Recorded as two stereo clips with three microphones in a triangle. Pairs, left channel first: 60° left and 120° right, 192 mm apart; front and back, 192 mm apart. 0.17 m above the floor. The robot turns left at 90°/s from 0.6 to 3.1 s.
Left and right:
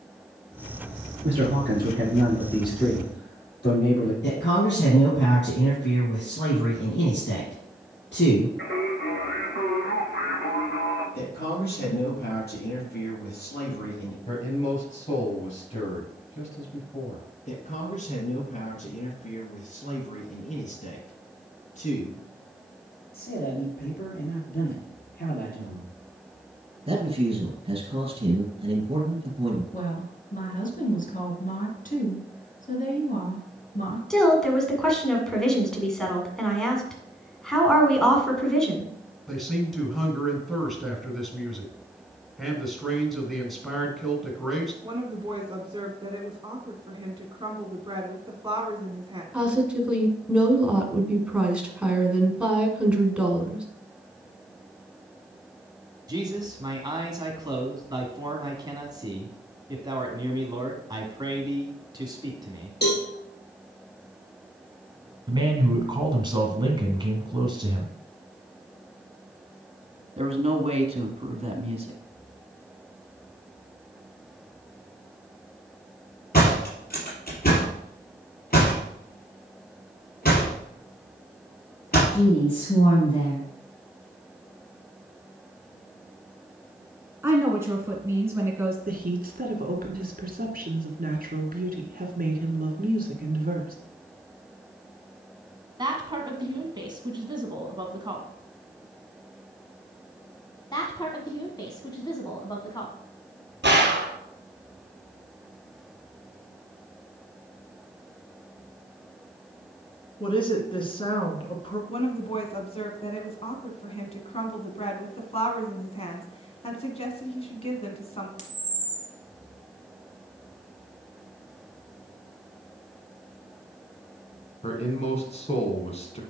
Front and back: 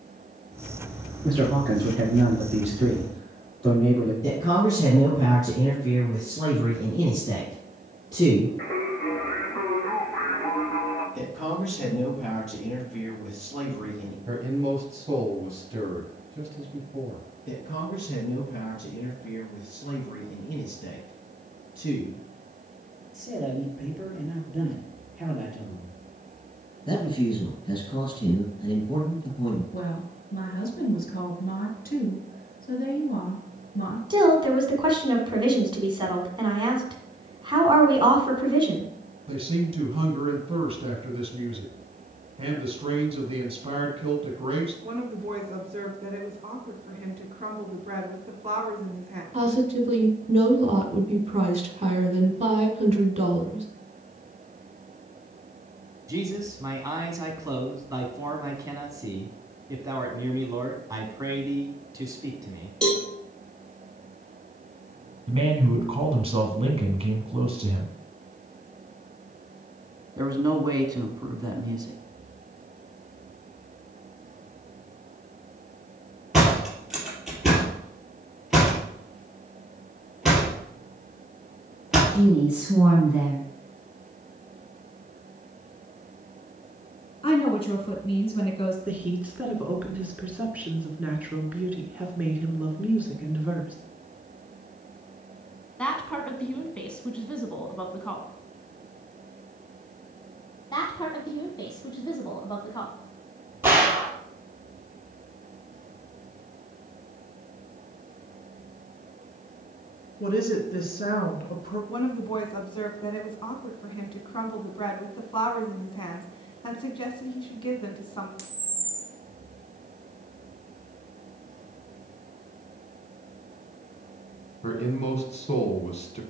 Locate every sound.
1.2 s a man speaking: 105° right, 5 m; by 4.1 s 85° left, 5 m
4.2 s a man speaking: 70° left, 5 m
8.6 s singing: 75° left, 3 m
11.2 s a man speaking: 90° left, 4.5 m
14.3 s a man speaking: 110° left, 3.5 m
17.5 s a man speaking: 20° left, 1.8 m
23.1 s a man speaking: 90° left, 3.5 m
26.9 s a man speaking: 65° right, 2.5 m
29.7 s a woman speaking: 25° left, 2.5 m
34.1 s a woman speaking: 145° left, 1.8 m
39.3 s a man speaking: 150° left, 1.9 m
44.8 s a woman speaking: 170° right, 1.3 m
49.3 s a woman speaking: 160° left, 1.5 m
56.1 s a man speaking: 140° right, 1.5 m
62.8 s a cowbell: 85° left, 3 m
65.3 s a man speaking: 160° right, 1.8 m
70.2 s a man speaking: 130° right, 1.3 m
76.3 s a door slam: 90° left, 3.5 m
82.1 s a woman speaking: 100° left, 1.6 m
87.2 s a woman speaking: 45° right, 2.0 m
88.9 s a woman speaking: 100° right, 1.8 m
95.8 s a woman speaking: 80° right, 1.6 m
100.7 s a woman speaking: 30° left, 1.1 m
103.6 s a gunshot: 100° right, 1.6 m
110.2 s a woman speaking: 5° left, 1.8 m
111.9 s a woman speaking: 40° left, 1.5 m
118.4 s a camera shutter: 20° left, 1.8 m
124.6 s a man speaking: 25° left, 1.8 m